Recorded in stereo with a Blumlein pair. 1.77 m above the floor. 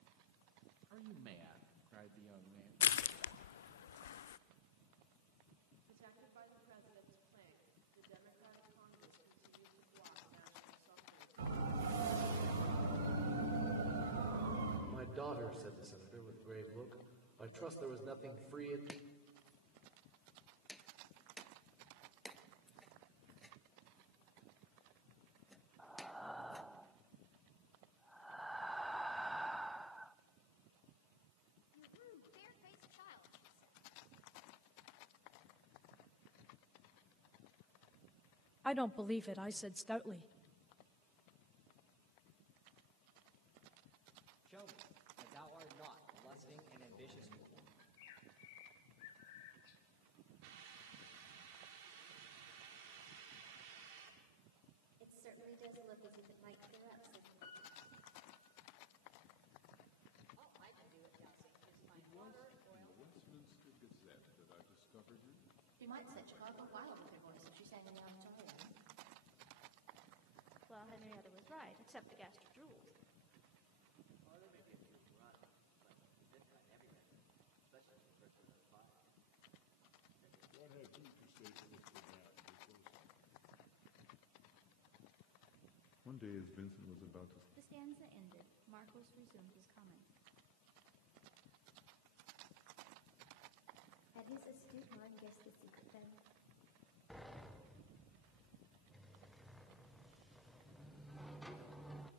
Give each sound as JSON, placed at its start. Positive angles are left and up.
{"t": 0.9, "sound": "a man speaking", "azimuth_deg": -45, "distance_m": 2.5}
{"t": 2.8, "sound": "crushing", "azimuth_deg": 65, "distance_m": 0.7}
{"t": 5.9, "sound": "a woman speaking", "azimuth_deg": -60, "distance_m": 3.5}
{"t": 11.4, "sound": "a siren", "azimuth_deg": -65, "distance_m": 7.0}
{"t": 14.9, "sound": "a man speaking", "azimuth_deg": -15, "distance_m": 4.5}
{"t": 18.9, "sound": "chopping", "azimuth_deg": 5, "distance_m": 0.7}
{"t": 25.8, "sound": "breathing", "azimuth_deg": -5, "distance_m": 0.5}
{"t": 31.7, "sound": "a woman speaking", "azimuth_deg": 55, "distance_m": 1.7}
{"t": 38.6, "sound": "a woman speaking", "azimuth_deg": 0, "distance_m": 0.6}
{"t": 44.5, "sound": "a man speaking", "azimuth_deg": -5, "distance_m": 2.5}
{"t": 46.3, "sound": "a man speaking", "azimuth_deg": 60, "distance_m": 8.5}
{"t": 47.8, "sound": "a bird", "azimuth_deg": 50, "distance_m": 1.9}
{"t": 50.4, "sound": "a hiss", "azimuth_deg": -50, "distance_m": 6.0}
{"t": 55.0, "sound": "a woman speaking", "azimuth_deg": -50, "distance_m": 6.0}
{"t": 57.4, "sound": "a piano", "azimuth_deg": 50, "distance_m": 3.0}
{"t": 60.4, "sound": "a woman speaking", "azimuth_deg": -45, "distance_m": 5.0}
{"t": 61.9, "sound": "a man speaking", "azimuth_deg": 35, "distance_m": 2.0}
{"t": 65.8, "sound": "a woman speaking", "azimuth_deg": -65, "distance_m": 3.0}
{"t": 70.7, "sound": "a woman speaking", "azimuth_deg": -5, "distance_m": 2.0}
{"t": 74.2, "sound": "a man speaking", "azimuth_deg": -45, "distance_m": 4.5}
{"t": 80.5, "sound": "a man speaking", "azimuth_deg": 45, "distance_m": 2.0}
{"t": 86.0, "sound": "a man speaking", "azimuth_deg": 20, "distance_m": 1.5}
{"t": 87.6, "sound": "a woman speaking", "azimuth_deg": -45, "distance_m": 1.3}
{"t": 94.2, "sound": "a woman speaking", "azimuth_deg": 55, "distance_m": 1.6}
{"t": 97.1, "sound": "a sliding door", "azimuth_deg": 0, "distance_m": 1.6}